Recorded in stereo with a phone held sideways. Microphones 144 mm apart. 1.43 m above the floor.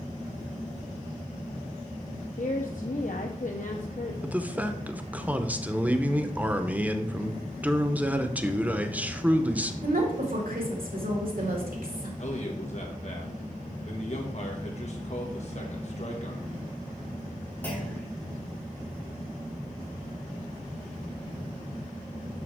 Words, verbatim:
Here's to me, I couldn't ask her. The fact of Coniston leaving the army and from Durham's attitude, I shrewdly... The month before Christmas was always the most exciting. Elliot was at that, and the umpire had just called the second strike on him.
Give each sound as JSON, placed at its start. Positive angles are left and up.
{"t": 2.4, "sound": "a woman speaking", "side_deg": 65, "distance_m": 0.6}
{"t": 4.2, "sound": "a man speaking", "side_deg": -10, "distance_m": 0.6}
{"t": 9.8, "sound": "a woman speaking", "side_deg": -85, "distance_m": 2.0}
{"t": 12.2, "sound": "a man speaking", "side_deg": 50, "distance_m": 1.5}
{"t": 17.6, "sound": "a clunk", "side_deg": 15, "distance_m": 2.5}